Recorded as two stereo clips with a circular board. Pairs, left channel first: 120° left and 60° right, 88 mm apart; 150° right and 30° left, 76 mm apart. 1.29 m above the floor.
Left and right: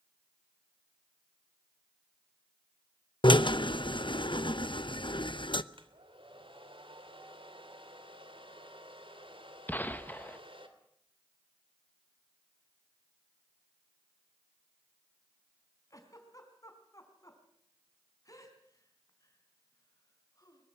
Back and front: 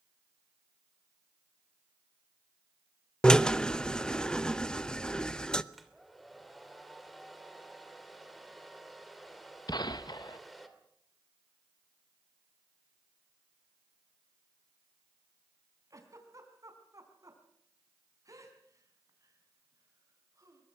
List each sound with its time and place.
3.2 s a drill: 135° left, 0.8 m
5.7 s a hair dryer: 60° right, 2.5 m
9.7 s a gunshot: 170° right, 1.2 m
15.9 s a giggle: 70° left, 4 m